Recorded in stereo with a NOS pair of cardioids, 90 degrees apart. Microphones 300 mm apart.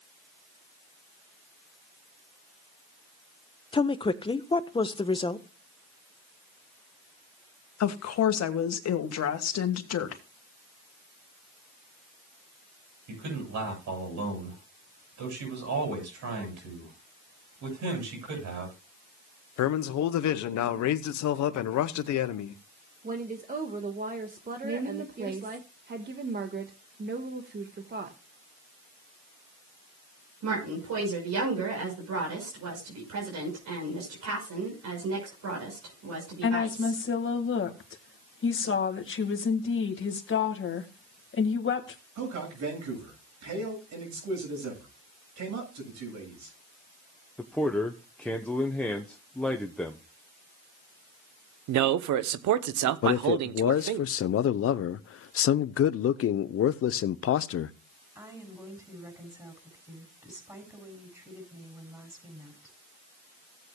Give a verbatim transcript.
Tell me quickly, what was the result? Of course I was ill-dressed and dirty. You couldn't laugh all alone, though she was always trying to. With him she could have. Hermann's whole division now raised itself up and rushed at the enemy. When it is over, the wire splutter and, and the fierce light had given Margaret no little food for thought. Martin Poyser the Younger, as the broadest, was to be president, and Mister Casson, as next broadest, was to be and vice. And as Massilla looked, he saw that she was indeed his daughter, and he wept. Pocock Vancouver, pale and exquisite as ever, came up to the two ladies. The porter, candle in hand, lighted them. No, for it supports itself but by holding to a finger. But if it was for some other lover, some good-looking, worthless impostor, I am going to be reconciled with you, despite the way you treated me when last we met.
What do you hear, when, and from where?
3.7 s a woman speaking: 15° left, 1.0 m
7.8 s a woman speaking: 60° left, 1.6 m
13.1 s a man speaking: 70° right, 7.5 m
19.6 s a man speaking: 70° left, 1.0 m
23.0 s a woman speaking: 30° right, 1.5 m
24.6 s a woman speaking: 35° right, 1.5 m
30.4 s a woman speaking: 70° right, 5.5 m
36.4 s a woman speaking: 40° left, 1.8 m
42.2 s a man speaking: 70° right, 7 m
47.4 s a man speaking: 5° left, 0.9 m
51.7 s a man speaking: 70° right, 0.9 m
53.0 s a man speaking: 50° left, 0.7 m
58.1 s a woman speaking: 10° right, 7 m